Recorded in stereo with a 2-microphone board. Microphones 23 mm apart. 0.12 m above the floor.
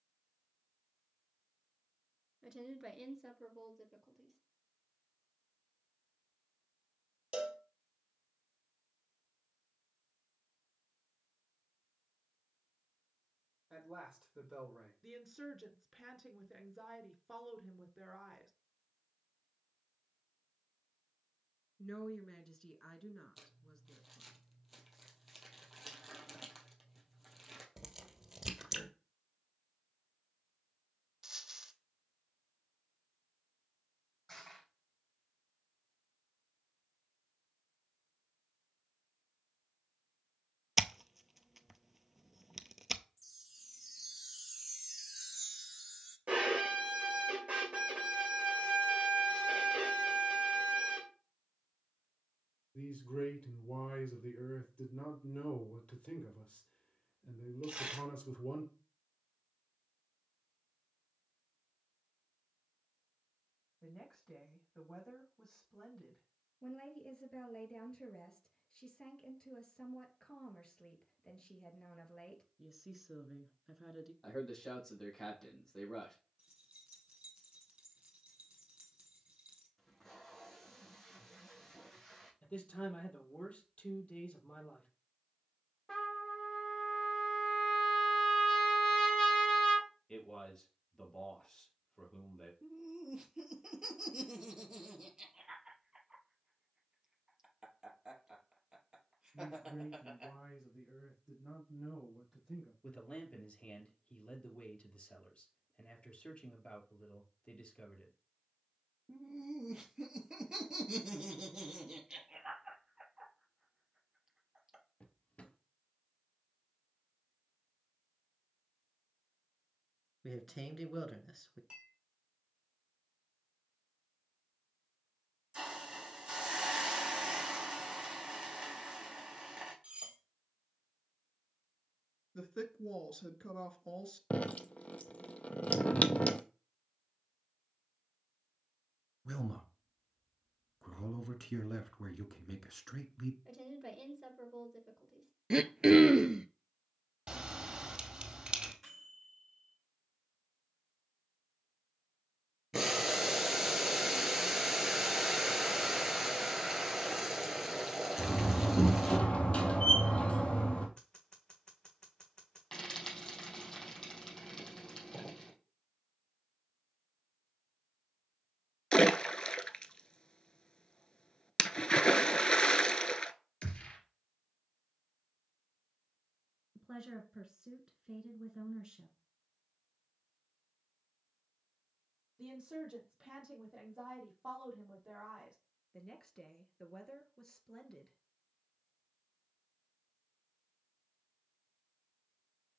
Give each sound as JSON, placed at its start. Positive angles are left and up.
{"t": 2.4, "sound": "a woman speaking", "side_deg": -25, "distance_m": 1.2}
{"t": 7.3, "sound": "a cowbell", "side_deg": -65, "distance_m": 1.6}
{"t": 13.7, "sound": "a man speaking", "side_deg": -20, "distance_m": 4.5}
{"t": 15.0, "sound": "a woman speaking", "side_deg": -10, "distance_m": 1.3}
{"t": 21.8, "sound": "a woman speaking", "side_deg": 20, "distance_m": 1.1}
{"t": 23.4, "sound": "crumpling", "side_deg": -5, "distance_m": 2.0}
{"t": 27.8, "sound": "a crack", "side_deg": -20, "distance_m": 1.2}
{"t": 31.2, "sound": "a dropped coin", "side_deg": -20, "distance_m": 0.8}
{"t": 34.3, "sound": "crushing", "side_deg": 10, "distance_m": 6.0}
{"t": 40.8, "sound": "scissors", "side_deg": -10, "distance_m": 0.5}
{"t": 43.2, "sound": "a chime", "side_deg": -5, "distance_m": 1.0}
{"t": 46.3, "sound": "a violin", "side_deg": -65, "distance_m": 2.0}
{"t": 52.8, "sound": "a man speaking", "side_deg": 55, "distance_m": 3.5}
{"t": 57.6, "sound": "tearing paper", "side_deg": -60, "distance_m": 1.7}
{"t": 63.8, "sound": "a woman speaking", "side_deg": 15, "distance_m": 5.5}
{"t": 66.6, "sound": "a woman speaking", "side_deg": 30, "distance_m": 2.5}
{"t": 72.6, "sound": "a woman speaking", "side_deg": -10, "distance_m": 1.2}
{"t": 74.2, "sound": "a man speaking", "side_deg": 15, "distance_m": 4.0}
{"t": 76.4, "sound": "keys jangling", "side_deg": -60, "distance_m": 2.5}
{"t": 79.8, "sound": "tape being pulled", "side_deg": 15, "distance_m": 4.0}
{"t": 82.4, "sound": "a man speaking", "side_deg": 55, "distance_m": 3.0}
{"t": 85.9, "sound": "a trumpet", "side_deg": 20, "distance_m": 4.0}
{"t": 90.1, "sound": "a man speaking", "side_deg": 25, "distance_m": 3.0}
{"t": 92.6, "sound": "laughter", "side_deg": -30, "distance_m": 3.0}
{"t": 99.3, "sound": "a man speaking", "side_deg": 0, "distance_m": 4.5}
{"t": 102.8, "sound": "a man speaking", "side_deg": 45, "distance_m": 3.0}
{"t": 109.1, "sound": "laughter", "side_deg": -35, "distance_m": 3.0}
{"t": 115.0, "sound": "a drawer", "side_deg": 60, "distance_m": 1.3}
{"t": 120.2, "sound": "a man speaking", "side_deg": 5, "distance_m": 1.3}
{"t": 121.7, "sound": "a clink", "side_deg": -40, "distance_m": 4.0}
{"t": 125.5, "sound": "a hiss", "side_deg": -45, "distance_m": 2.5}
{"t": 129.8, "sound": "cutlery clinking", "side_deg": -45, "distance_m": 2.0}
{"t": 132.3, "sound": "a woman speaking", "side_deg": 35, "distance_m": 1.3}
{"t": 134.3, "sound": "dripping", "side_deg": 70, "distance_m": 0.6}
{"t": 139.2, "sound": "a man speaking", "side_deg": 10, "distance_m": 1.1}
{"t": 143.4, "sound": "a woman speaking", "side_deg": -15, "distance_m": 1.5}
{"t": 145.5, "sound": "throat clearing", "side_deg": -35, "distance_m": 0.5}
{"t": 147.3, "sound": "a bell", "side_deg": -50, "distance_m": 1.7}
{"t": 148.8, "sound": "a microwave", "side_deg": 10, "distance_m": 5.5}
{"t": 152.7, "sound": "boiling", "side_deg": -20, "distance_m": 2.0}
{"t": 158.2, "sound": "a door slam", "side_deg": 55, "distance_m": 2.0}
{"t": 161.0, "sound": "scissors", "side_deg": 35, "distance_m": 2.0}
{"t": 162.7, "sound": "frying", "side_deg": 15, "distance_m": 4.0}
{"t": 168.9, "sound": "a splash", "side_deg": 40, "distance_m": 0.5}
{"t": 173.6, "sound": "a gunshot", "side_deg": 45, "distance_m": 2.0}
{"t": 176.8, "sound": "a woman speaking", "side_deg": -30, "distance_m": 1.4}
{"t": 182.4, "sound": "a woman speaking", "side_deg": -35, "distance_m": 4.0}
{"t": 185.9, "sound": "a woman speaking", "side_deg": 20, "distance_m": 1.7}